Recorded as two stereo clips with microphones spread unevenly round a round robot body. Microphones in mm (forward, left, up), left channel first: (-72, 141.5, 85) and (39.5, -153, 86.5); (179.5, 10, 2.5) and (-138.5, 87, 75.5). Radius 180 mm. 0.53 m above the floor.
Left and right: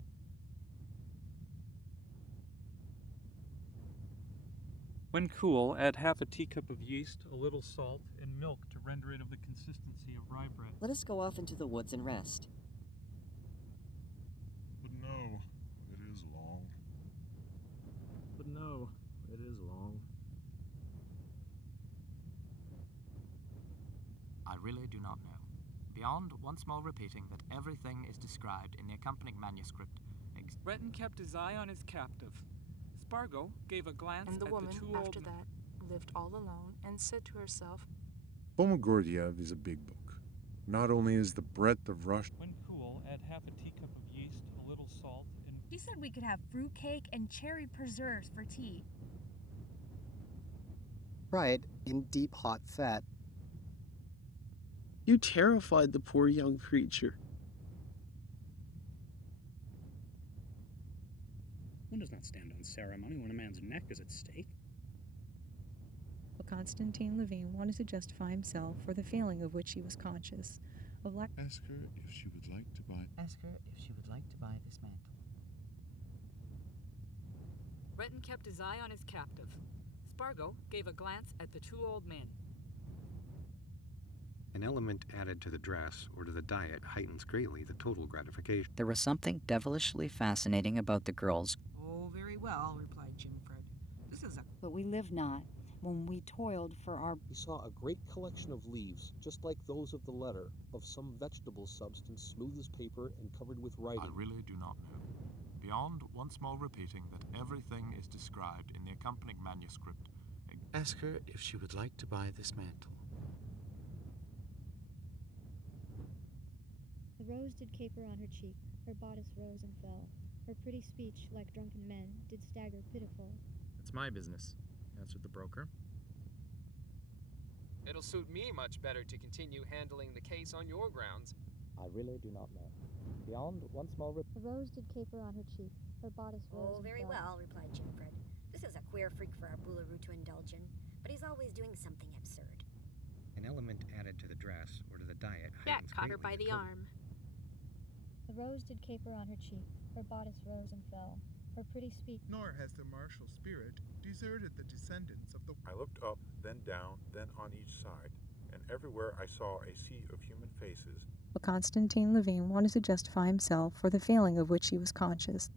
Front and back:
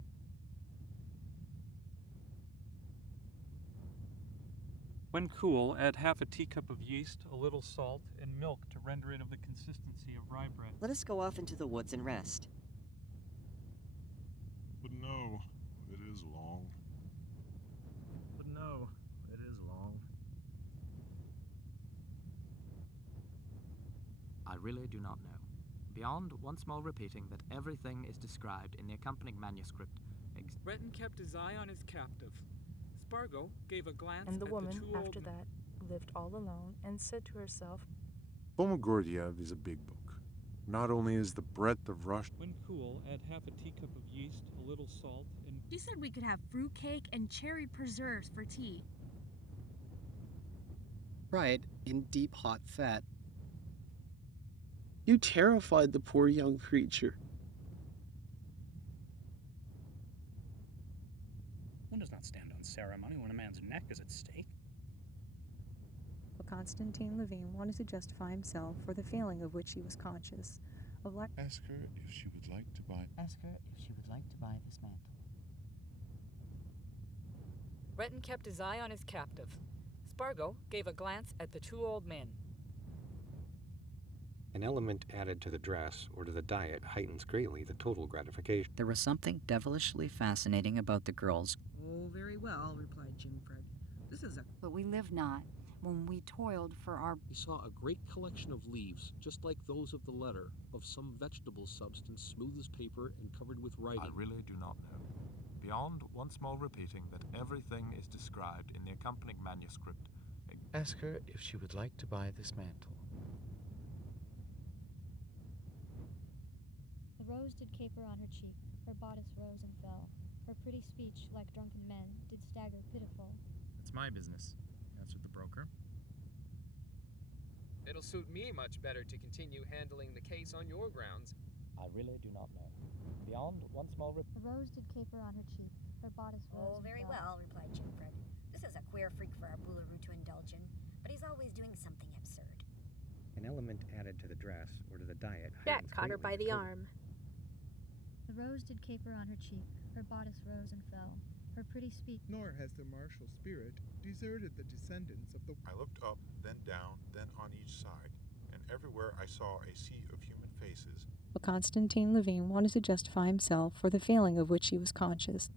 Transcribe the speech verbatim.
When cool, add half a teacup of yeast, a little salt, and milk to render it of the consistency of rye bread. Let us go off into the woods and rest. But no, it is long. But no, it is long. I really do not know. Beyond once more repeating that everything is described in the accompanying manuscript. Breton kept his eye on his captive. Spargo gave a glance at the two old men. And the woman, after that, lived all alone and said to herself, Foma Gordiev is a big book. Not only is the breadth of Russian... When cool, add half a teacup of yeast, a little salt, and... She said we could have fruit cake and cherry preserves for tea. Right, in deep hot fat. You terrified the poor young creature. One does not stand on ceremony when a man's neck is at stake. But Konstantin Levine wanted to justify himself for the failing of which he was conscious. Of like Ask her if she would like to buy... Ask her if she would like to buy this mantle. Breton kept his eye on his captive. Spargo gave a glance at the two old men. An element added to the dress or to the diet heightens greatly the total gratification. There was something devilishly fascinating about the girls. Oh, very well, replied Jimfred. This is a... But we live not when we toiled for our... He saw a great collection of leaves, just like those of the letter, of some vegetable substance smooth as paper and covered with writing. I really do not know. Beyond once more repeating that everything is described in the accompanying manuscript. Ask her if she would like to buy this mantle. The rose did caper on her cheek, her bodice rose and fell. Her pretty speech, like drunken men, did stagger pitiful. It's my business, answered the broker. It'll suit me much better to continue handling the case on your grounds. I really do not know. Beyond once more... The rose did caper on her cheek, her bodice rose. Oh, very well, replied Jimfred. This is a queer freak for our Boolaroo to indulge in, but he's always doing something absurd. An element added to the dress or to the diet... Jack caught her by the arm. The rose did caper on her cheek, her bodice rose and fell. Her pretty speech... Nor has the martial spirit deserted the descendants of the... I looked up, then down, then on each side, and everywhere I saw a sea of human faces. But Konstantin Levine wanted to justify himself for the failing of which he was conscious.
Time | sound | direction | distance
5.1 | a man speaking | 90° right | ?
10.8 | a man speaking | 55° left | ?
14.8 | a man speaking | 55° left | ?
18.4 | a man speaking | 175° right | ?
24.5 | a man speaking | 100° right | ?
30.6 | a man speaking | 45° right | ?
34.3 | a woman speaking | 90° right | ?
38.6 | a man speaking | 75° right | ?
42.4 | a man speaking | 115° left | ?
45.7 | a woman speaking | 45° left | ?
51.3 | a man speaking | 170° left | ?
55.1 | a woman speaking | 110° left | ?
61.9 | a man speaking | 175° left | ?
66.4 | a woman speaking | 50° right | ?
71.4 | a man speaking | 150° left | ?
73.2 | a man speaking | 30° right | ?
78.0 | a man speaking | 70° left | ?
84.5 | a man speaking | 85° left | ?
88.8 | a man speaking | 160° right | ?
91.7 | a woman speaking | 70° right | ?
94.6 | a woman speaking | 165° left | ?
97.3 | a man speaking | 30° left | ?
104.0 | a man speaking | 35° right | ?
110.7 | a man speaking | 100° right | ?
117.2 | a woman speaking | 5° right | ?
123.8 | a man speaking | 160° right | ?
127.9 | a man speaking | 70° right | ?
131.8 | a man speaking | 170° right | ?
134.3 | a woman speaking | 10° left | ?
136.5 | a woman speaking | 40° right | ?
143.4 | a man speaking | 95° right | ?
145.7 | a woman speaking | 80° left | ?
148.3 | a woman speaking | 40° left | ?
152.3 | a woman speaking | 80° right | ?
155.7 | a man speaking | 165° right | ?
161.3 | a woman speaking | 35° left | ?